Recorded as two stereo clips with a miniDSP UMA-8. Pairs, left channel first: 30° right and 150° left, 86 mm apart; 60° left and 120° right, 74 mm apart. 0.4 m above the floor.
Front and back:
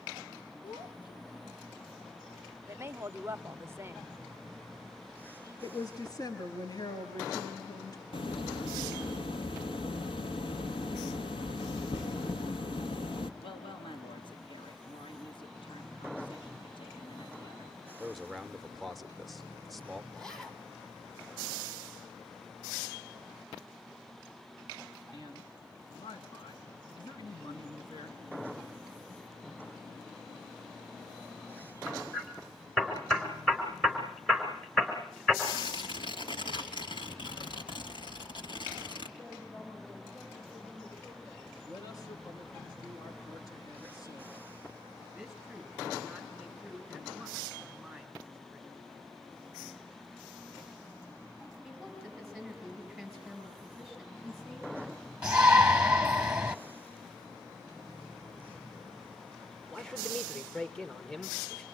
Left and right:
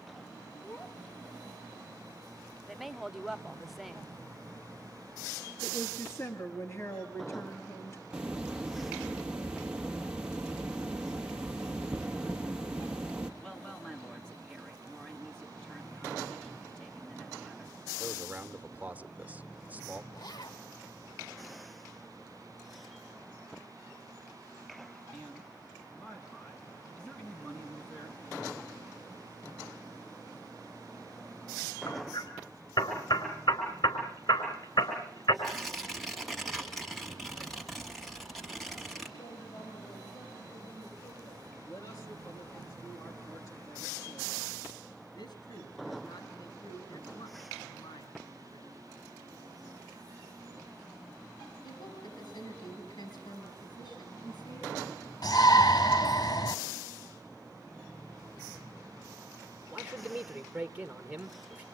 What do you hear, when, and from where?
0.6 s a child speaking: 5° right, 6.5 m
2.7 s a woman speaking: 155° left, 0.9 m
5.6 s a woman speaking: 10° left, 6 m
8.1 s a hiss: 40° right, 1.9 m
13.4 s a woman speaking: 20° right, 5.5 m
18.0 s a man speaking: 115° right, 1.0 m
20.1 s a zipper: 55° left, 3 m
25.1 s a man speaking: 10° right, 4.5 m
31.9 s hammering: 55° left, 4.5 m
35.4 s tearing paper: 25° right, 3.5 m
39.2 s a woman speaking: 55° left, 8.5 m
41.6 s a man speaking: 15° left, 5 m
45.1 s a man speaking: 65° left, 5 m
51.6 s a woman speaking: 60° left, 9.5 m
55.2 s a shout: 75° left, 2 m
59.7 s a man speaking: 95° right, 1.5 m